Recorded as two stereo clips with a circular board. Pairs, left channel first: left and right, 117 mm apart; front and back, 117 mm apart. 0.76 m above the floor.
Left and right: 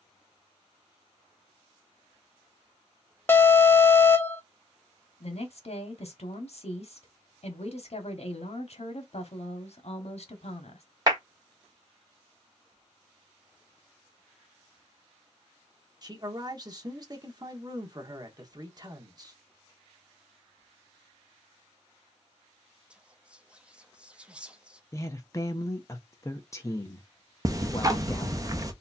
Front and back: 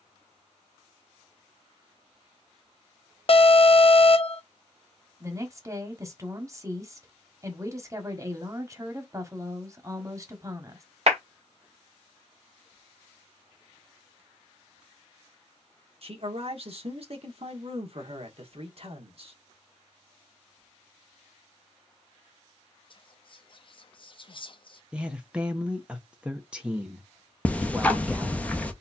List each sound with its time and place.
3.3 s an alarm: 20° left, 0.5 m
5.2 s a woman speaking: 115° left, 1.3 m
11.1 s a clap: 145° right, 1.6 m
16.0 s a man speaking: 145° right, 1.4 m
22.9 s whispering: 10° right, 0.7 m
24.9 s a woman speaking: 110° left, 0.7 m
27.4 s ticking: 65° right, 0.8 m